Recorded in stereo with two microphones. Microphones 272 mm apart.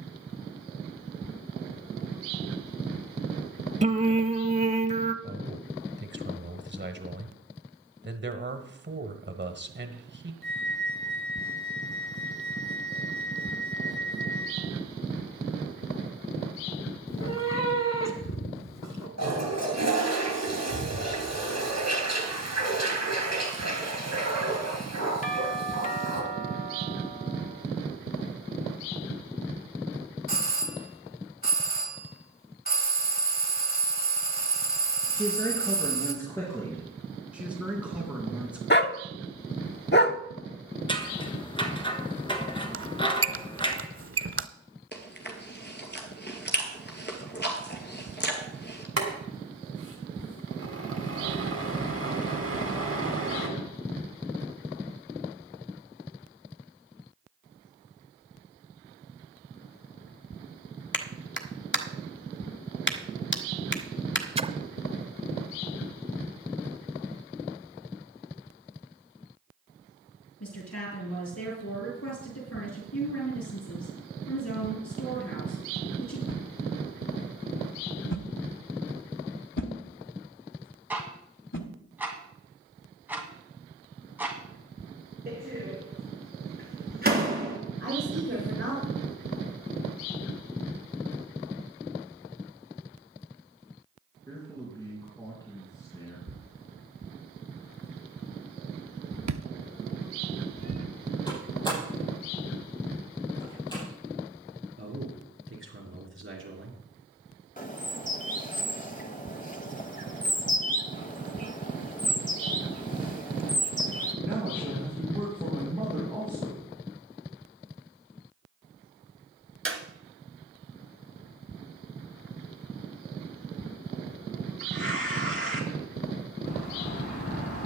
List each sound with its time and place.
3.8 s singing: 25° right (ahead or behind), 0.7 m
5.2 s a man speaking: 40° right (ahead or behind), 1.2 m
10.4 s a flute: 40° right (ahead or behind), 7.5 m
17.1 s a cat meowing: 65° left (ahead or behind), 1.6 m
19.2 s a toilet flushing: 70° right (ahead or behind), 3 m
25.2 s a doorbell: 30° left (ahead or behind), 1.4 m
30.3 s a doorbell: 35° left (ahead or behind), 1.6 m
35.1 s a man speaking: 10° left (ahead or behind), 3.5 m
37.3 s a man speaking: 5° right (ahead or behind), 4 m
38.7 s a dog barking: 40° left (ahead or behind), 0.6 m
40.9 s scissors: 20° left (ahead or behind), 1.6 m
42.7 s a squeak: 50° right (ahead or behind), 0.6 m
44.9 s chewing: 40° left (ahead or behind), 2 m
49.0 s boiling: 55° right (ahead or behind), 3 m
60.9 s a clap: 45° left (ahead or behind), 1.1 m
64.4 s a splash: 20° right (ahead or behind), 0.5 m
70.4 s a woman speaking: 70° left (ahead or behind), 7 m
76.3 s a whoosh: 45° left (ahead or behind), 1.2 m
80.9 s ticking: 5° right (ahead or behind), 1.9 m
85.3 s a door slam: 35° right (ahead or behind), 3 m
87.8 s a woman speaking: 50° right (ahead or behind), 4 m
94.3 s a man speaking: 10° left (ahead or behind), 4.5 m
96.3 s a thud: 80° right, 0.7 m
101.3 s a door slam: 15° left (ahead or behind), 6 m
104.8 s a man speaking: 45° right (ahead or behind), 3.5 m
107.6 s a bird: 30° left (ahead or behind), 1.0 m
114.2 s a man speaking: 10° right (ahead or behind), 6 m
119.7 s a clap: 50° right (ahead or behind), 1.7 m
124.6 s tearing paper: 50° left (ahead or behind), 2.5 m
126.4 s a bird: 75° left (ahead or behind), 7 m